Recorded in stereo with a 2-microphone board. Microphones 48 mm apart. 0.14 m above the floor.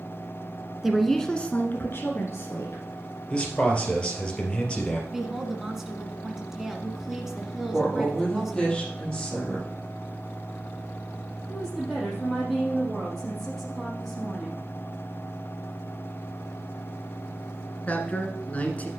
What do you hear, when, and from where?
0.8 s a woman speaking: 10° right (ahead or behind), 1.3 m; by 2.8 s 65° left (ahead or behind), 2.5 m
3.3 s a man speaking: 25° left (ahead or behind), 2.5 m
5.1 s a woman speaking: 10° right (ahead or behind), 1.6 m
7.7 s a woman speaking: 15° left (ahead or behind), 5 m
11.5 s a woman speaking: centre (ahead or behind), 4.5 m
17.9 s a man speaking: 35° left (ahead or behind), 1.7 m